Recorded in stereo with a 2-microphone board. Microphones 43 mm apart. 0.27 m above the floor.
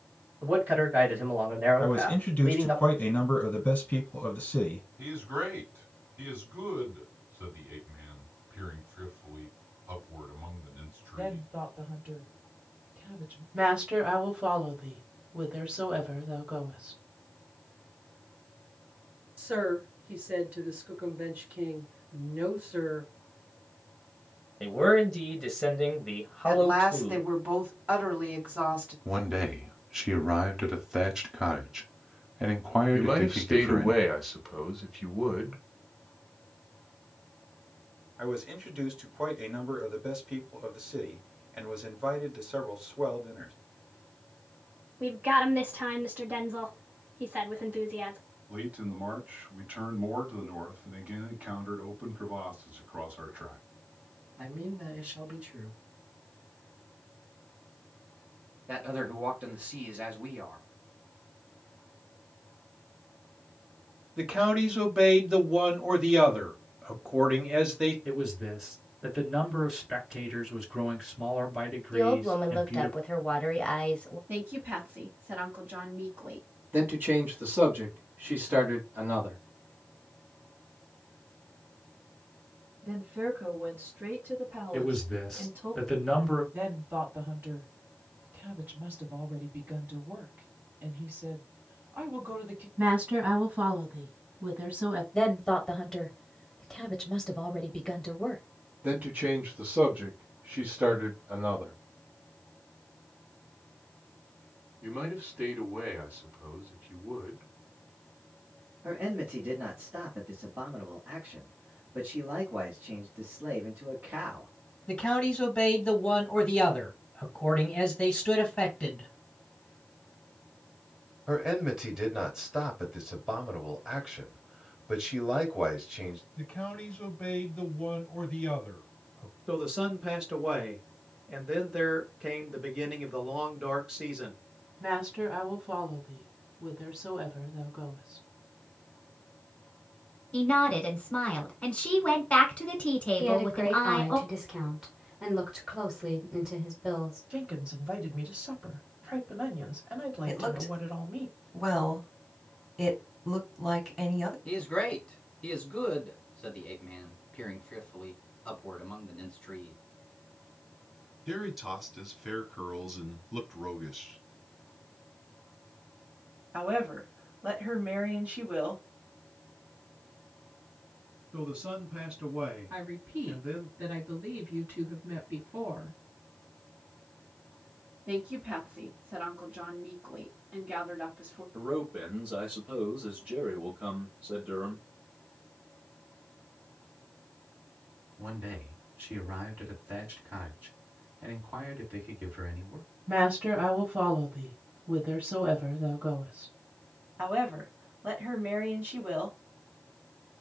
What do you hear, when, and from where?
0.4 s a man speaking: 45° right (ahead or behind), 1.8 m
1.8 s a man speaking: 30° left (ahead or behind), 1.3 m
5.0 s a man speaking: 60° right (ahead or behind), 3 m
11.2 s a woman speaking: 40° right (ahead or behind), 3 m
13.5 s a woman speaking: 20° right (ahead or behind), 1.3 m
19.4 s a woman speaking: 45° right (ahead or behind), 1.6 m
24.6 s a man speaking: 10° left (ahead or behind), 1.0 m
26.4 s a woman speaking: 40° right (ahead or behind), 1.6 m
29.1 s a man speaking: 10° right (ahead or behind), 0.9 m
32.9 s a man speaking: 5° right (ahead or behind), 0.9 m
38.2 s a man speaking: 20° right (ahead or behind), 1.1 m
45.0 s a woman speaking: 45° right (ahead or behind), 2 m
48.5 s a man speaking: 35° right (ahead or behind), 1.4 m
54.4 s a man speaking: 35° right (ahead or behind), 2.5 m
58.7 s a man speaking: 35° right (ahead or behind), 1.3 m
64.2 s a man speaking: 15° right (ahead or behind), 0.9 m
68.0 s a man speaking: 10° right (ahead or behind), 1.8 m
71.9 s a woman speaking: 25° left (ahead or behind), 1.0 m
74.3 s a woman speaking: 50° right (ahead or behind), 1.7 m
76.7 s a man speaking: 55° right (ahead or behind), 1.5 m
82.8 s a woman speaking: 55° right (ahead or behind), 1.6 m
84.7 s a man speaking: centre (ahead or behind), 1.8 m
86.5 s a woman speaking: 55° right (ahead or behind), 2.5 m
92.8 s a woman speaking: 45° right (ahead or behind), 2 m
95.1 s a woman speaking: 15° left (ahead or behind), 1.0 m
98.8 s a man speaking: 40° right (ahead or behind), 1.2 m
104.8 s a man speaking: 55° right (ahead or behind), 2 m
108.8 s a man speaking: 50° right (ahead or behind), 1.6 m
114.9 s a man speaking: 20° left (ahead or behind), 1.5 m
121.3 s a man speaking: 15° right (ahead or behind), 1.2 m
126.4 s a man speaking: 25° left (ahead or behind), 1.1 m
129.5 s a man speaking: 15° right (ahead or behind), 1.0 m
134.8 s a woman speaking: 25° right (ahead or behind), 1.6 m
140.3 s a woman speaking: 30° left (ahead or behind), 1.2 m
143.2 s a woman speaking: 15° right (ahead or behind), 1.7 m
147.3 s a woman speaking: 25° right (ahead or behind), 1.6 m
150.3 s a woman speaking: 5° right (ahead or behind), 1.3 m
154.4 s a man speaking: 25° left (ahead or behind), 1.1 m
161.3 s a man speaking: 5° right (ahead or behind), 1.2 m
166.5 s a woman speaking: 30° right (ahead or behind), 1.5 m
171.3 s a man speaking: 30° right (ahead or behind), 1.7 m
172.7 s a woman speaking: 70° right (ahead or behind), 3 m
178.1 s a woman speaking: 35° right (ahead or behind), 1.4 m
181.5 s a man speaking: 30° right (ahead or behind), 1.1 m
188.2 s a man speaking: 55° right (ahead or behind), 2.5 m
193.1 s a woman speaking: 40° right (ahead or behind), 1.6 m
197.2 s a woman speaking: 50° right (ahead or behind), 1.7 m